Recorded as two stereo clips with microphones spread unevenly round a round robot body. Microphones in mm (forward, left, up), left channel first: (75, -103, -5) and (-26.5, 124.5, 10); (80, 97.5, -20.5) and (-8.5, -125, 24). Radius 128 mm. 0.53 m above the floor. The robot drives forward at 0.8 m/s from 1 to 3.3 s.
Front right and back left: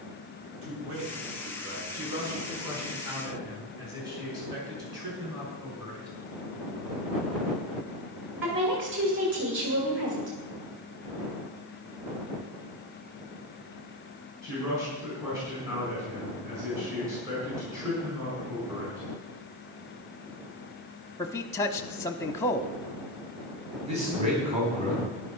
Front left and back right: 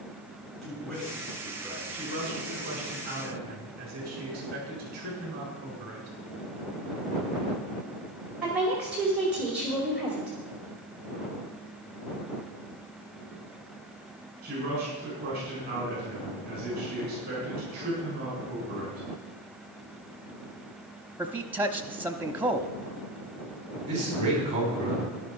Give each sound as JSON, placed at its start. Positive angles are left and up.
{"t": 0.6, "sound": "a man speaking", "azimuth_deg": 155, "distance_m": 6.5}
{"t": 1.9, "sound": "a man speaking", "azimuth_deg": -170, "distance_m": 5.5}
{"t": 8.4, "sound": "a woman speaking", "azimuth_deg": 160, "distance_m": 2.5}
{"t": 14.4, "sound": "a man speaking", "azimuth_deg": -170, "distance_m": 6.0}
{"t": 21.2, "sound": "a man speaking", "azimuth_deg": -15, "distance_m": 0.7}
{"t": 23.9, "sound": "a man speaking", "azimuth_deg": 180, "distance_m": 5.0}